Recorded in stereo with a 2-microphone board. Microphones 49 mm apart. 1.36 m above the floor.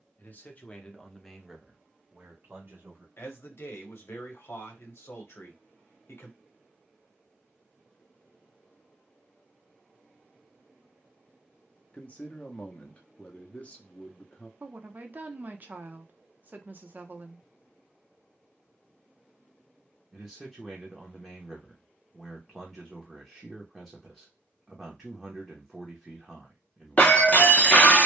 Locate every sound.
0.2 s a man speaking: 45° left (ahead or behind), 0.8 m; by 3.1 s 50° right (ahead or behind), 1.1 m
3.2 s a man speaking: 60° left (ahead or behind), 0.9 m
11.9 s a man speaking: 30° left (ahead or behind), 0.5 m
14.6 s a woman speaking: 40° right (ahead or behind), 0.5 m
20.1 s a man speaking: 5° right (ahead or behind), 0.6 m
27.0 s breaking glass: 30° left (ahead or behind), 0.6 m